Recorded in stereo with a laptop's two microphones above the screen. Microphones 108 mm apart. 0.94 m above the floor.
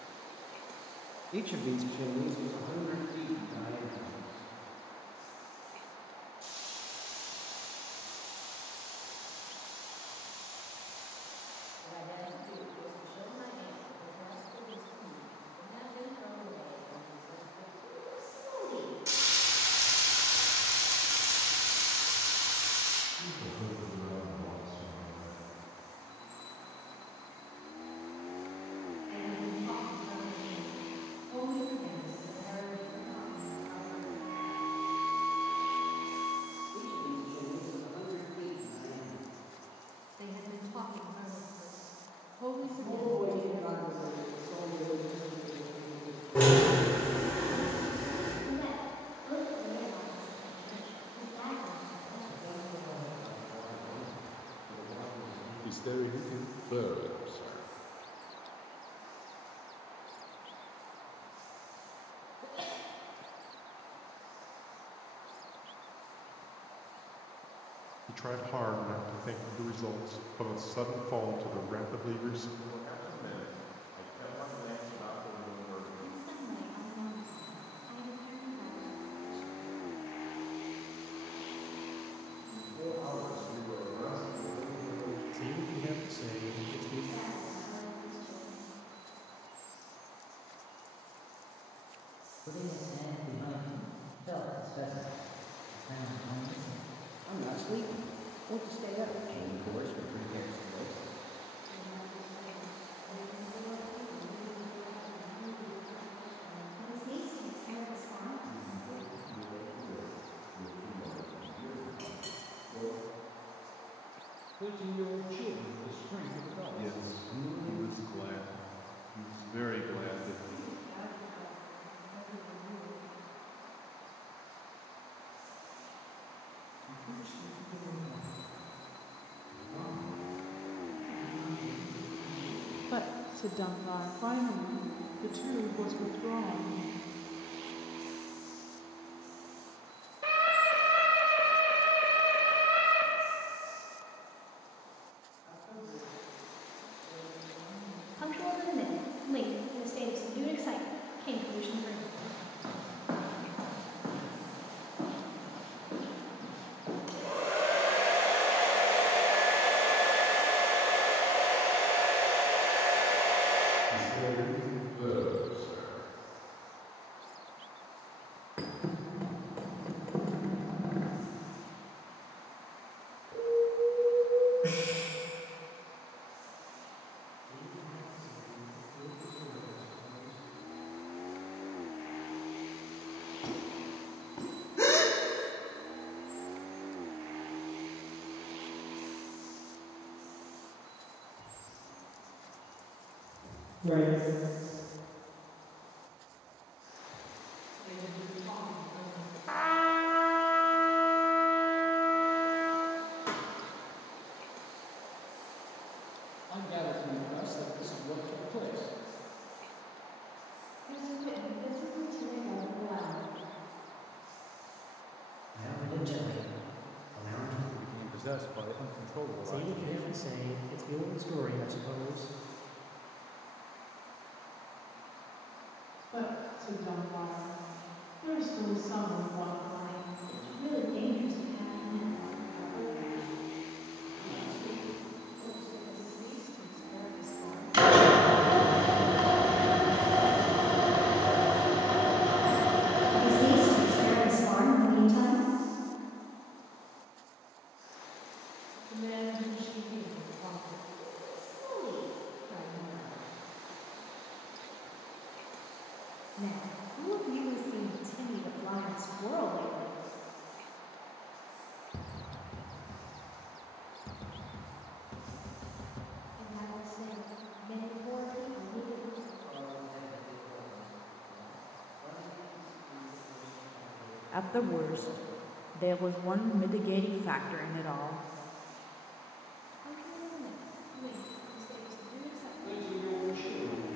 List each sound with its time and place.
1.3 s a man speaking: centre (ahead or behind), 0.8 m; by 4.2 s 75° right (ahead or behind), 3 m
6.4 s frying: 60° right (ahead or behind), 2 m
11.8 s a woman speaking: 20° left (ahead or behind), 1.2 m
17.7 s a woman speaking: 35° right (ahead or behind), 2.5 m
19.1 s frying: 30° right (ahead or behind), 1.1 m
23.1 s a man speaking: 45° right (ahead or behind), 3.5 m
29.1 s a woman speaking: 10° right (ahead or behind), 2.5 m
34.2 s a flute: 40° left (ahead or behind), 1.3 m
36.7 s a man speaking: 80° left, 2.5 m
40.2 s a woman speaking: 35° right (ahead or behind), 1.2 m
42.6 s a woman speaking: 55° right (ahead or behind), 2.5 m
46.4 s a drill: 15° left (ahead or behind), 2.5 m
48.4 s a woman speaking: 45° left (ahead or behind), 2.0 m
52.3 s a man speaking: 45° right (ahead or behind), 1.5 m
55.6 s a man speaking: 55° left (ahead or behind), 0.6 m
62.4 s a sneeze: 50° right (ahead or behind), 0.7 m
68.1 s a man speaking: 5° right (ahead or behind), 0.9 m
72.6 s a man speaking: 30° left (ahead or behind), 1.1 m
76.0 s a woman speaking: 45° right (ahead or behind), 1.0 m
82.5 s a man speaking: 50° right (ahead or behind), 1.7 m
85.3 s a man speaking: centre (ahead or behind), 0.8 m
87.1 s a woman speaking: 80° left, 2.5 m
92.5 s a man speaking: 65° left (ahead or behind), 0.9 m
97.3 s a man speaking: 65° right (ahead or behind), 1.0 m
101.7 s a woman speaking: 35° left (ahead or behind), 2.5 m
106.8 s a woman speaking: 65° right (ahead or behind), 1.7 m
108.5 s a man speaking: 10° left (ahead or behind), 1.1 m
112.0 s a clink: 70° right (ahead or behind), 1.1 m
114.6 s a man speaking: 35° right (ahead or behind), 0.9 m
116.7 s a man speaking: 20° left (ahead or behind), 1.0 m
120.5 s a woman speaking: 85° right, 3.5 m
126.9 s a man speaking: 70° right (ahead or behind), 1.4 m
132.9 s a woman speaking: 40° left (ahead or behind), 0.5 m
134.2 s a woman speaking: 40° right (ahead or behind), 0.9 m
140.2 s a scream: 40° right (ahead or behind), 1.5 m
145.4 s a woman speaking: 20° left (ahead or behind), 2 m
148.2 s a woman speaking: 10° left (ahead or behind), 0.9 m
152.2 s footsteps: 35° right (ahead or behind), 2.5 m; by 157.0 s 80° right, 5.5 m
157.1 s a hair dryer: 25° right (ahead or behind), 1.5 m
163.9 s a man speaking: 85° left, 3.5 m
168.6 s a thud: 25° right (ahead or behind), 1.2 m
173.3 s an alarm: 45° right (ahead or behind), 3 m
174.6 s breathing: 20° left (ahead or behind), 0.8 m
177.4 s a man speaking: 55° left (ahead or behind), 2 m
183.4 s a squeak: 40° left (ahead or behind), 1.6 m
184.8 s a gasp: 25° left (ahead or behind), 0.5 m
191.4 s writing: 75° right (ahead or behind), 3 m
197.8 s a woman speaking: 70° right (ahead or behind), 3 m
199.5 s a trumpet: 10° left (ahead or behind), 0.6 m
203.3 s a pop: 20° left (ahead or behind), 1.0 m
206.5 s a man speaking: 55° left (ahead or behind), 1.6 m
210.9 s a woman speaking: 70° right (ahead or behind), 3 m
215.5 s a man speaking: 70° right (ahead or behind), 2.5 m
217.7 s a man speaking: 35° right (ahead or behind), 0.8 m
219.4 s a man speaking: 30° right (ahead or behind), 0.9 m
226.1 s a woman speaking: 40° left (ahead or behind), 2.5 m
229.6 s a woman speaking: 65° right (ahead or behind), 3 m
232.5 s a woman speaking: 85° left, 2.5 m
234.2 s a man speaking: 75° right (ahead or behind), 3 m
235.9 s a woman speaking: 40° left (ahead or behind), 1.6 m
237.7 s a drill: 45° right (ahead or behind), 2.5 m
243.1 s a woman speaking: 40° left (ahead or behind), 2 m
248.9 s a woman speaking: 50° right (ahead or behind), 1.6 m
250.9 s a woman speaking: 30° right (ahead or behind), 1.0 m
256.4 s a woman speaking: 60° left (ahead or behind), 0.8 m
261.9 s tapping: 40° left (ahead or behind), 0.8 m
266.4 s a woman speaking: 65° left (ahead or behind), 1.4 m
269.2 s a man speaking: 70° right (ahead or behind), 3 m
274.3 s a woman speaking: 20° left (ahead or behind), 0.5 m
279.8 s a woman speaking: 35° right (ahead or behind), 1.1 m
282.6 s a man speaking: 15° left (ahead or behind), 1.9 m